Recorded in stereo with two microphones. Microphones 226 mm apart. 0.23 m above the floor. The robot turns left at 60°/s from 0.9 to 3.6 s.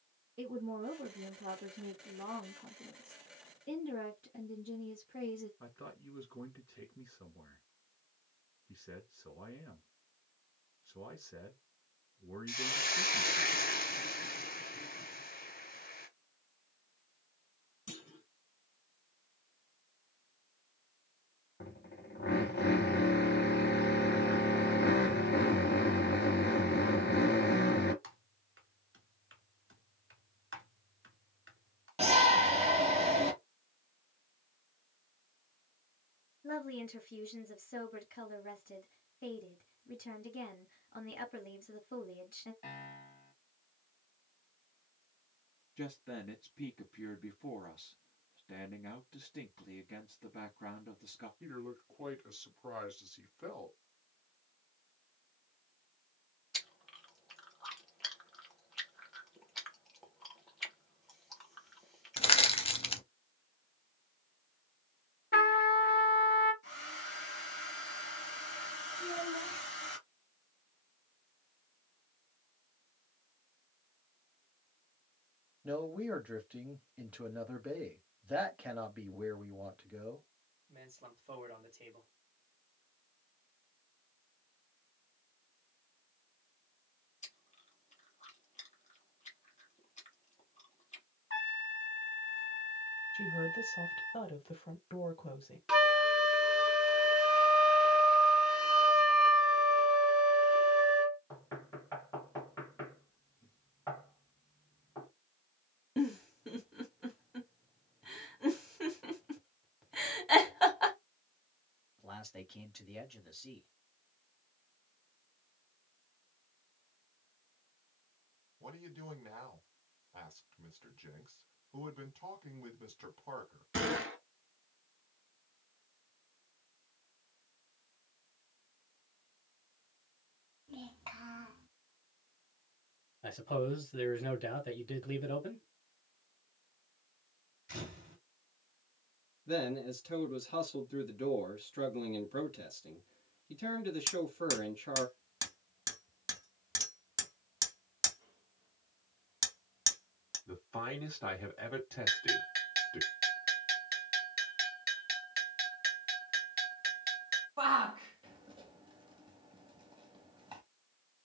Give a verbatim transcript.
It would moreover be improper to make long confidence. Indirect and ingenious praise is... I thought you was going to take me somewhere. He said, so I am. So I said, where are you going to take me Lovely interfusions of sobered color rested, faded, returned again, on the upper leaves of the foliage. Just then its peak appeared before us, standing out distinctly against the background of the sky. Peter looked quite as surprised as he felt. No, we are drifting into another bay. That cannot be where we want to go. The man slumped forward on the table. She heard the soft thud of the front door closing. Last they came to the edge of the sea. What are you doing now? Asked Mister Jenks, who had been talking with Mister Parker. I suppose there is no doubt that you did leave it open? Then, as Toad was hustled through the door, struggling and protesting, he turned to the chauffeur in charge. The finest I have ever tested. De- Fuck!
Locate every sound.
0.4 s a woman speaking: 75° right, 1.9 m; by 5.5 s 125° left, 1.9 m
5.6 s a man speaking: 15° left (ahead or behind), 2 m
12.5 s a hiss: 40° left (ahead or behind), 0.7 m
17.9 s a clunk: 30° left (ahead or behind), 2 m
21.6 s a drill: 50° left (ahead or behind), 0.7 m
28.0 s typing on a keyboard: 60° right (ahead or behind), 1.2 m
32.0 s a shout: 30° right (ahead or behind), 1.1 m
36.4 s a woman speaking: 40° left (ahead or behind), 2.5 m
42.6 s a piano: 35° left (ahead or behind), 2.0 m
45.8 s a man speaking: 45° left (ahead or behind), 1.9 m
51.4 s a man speaking: centre (ahead or behind), 1.3 m
56.5 s chewing: centre (ahead or behind), 1.2 m
62.2 s crushing: 25° left (ahead or behind), 0.6 m
65.3 s a trumpet: 45° left (ahead or behind), 0.8 m
66.6 s a hair dryer: 50° left (ahead or behind), 2.5 m
69.0 s a child speaking: 30° right (ahead or behind), 1.1 m
75.6 s a man speaking: 5° right (ahead or behind), 1.1 m
80.7 s a man speaking: 25° right (ahead or behind), 1.7 m
87.2 s chewing: 30° left (ahead or behind), 1.3 m
91.3 s a trumpet: 60° left (ahead or behind), 0.9 m
93.1 s a woman speaking: 25° left (ahead or behind), 1.2 m
95.7 s a flute: 5° right (ahead or behind), 0.6 m
101.3 s knocking: 10° left (ahead or behind), 1.8 m
106.0 s a giggle: centre (ahead or behind), 1.6 m
112.0 s a man speaking: centre (ahead or behind), 1.3 m
118.6 s a man speaking: 25° right (ahead or behind), 1.6 m
123.7 s a gunshot: 65° right (ahead or behind), 0.8 m
130.7 s a child speaking: 20° right (ahead or behind), 1.5 m
133.2 s a man speaking: 35° left (ahead or behind), 1.3 m
137.7 s a camera shutter: 35° right (ahead or behind), 2 m
139.5 s a man speaking: 40° left (ahead or behind), 1.9 m
144.1 s hammering: 15° right (ahead or behind), 1.1 m
150.5 s a man speaking: 10° left (ahead or behind), 1.7 m
152.1 s a bell: 45° right (ahead or behind), 0.8 m
157.6 s a shout: 20° right (ahead or behind), 1.1 m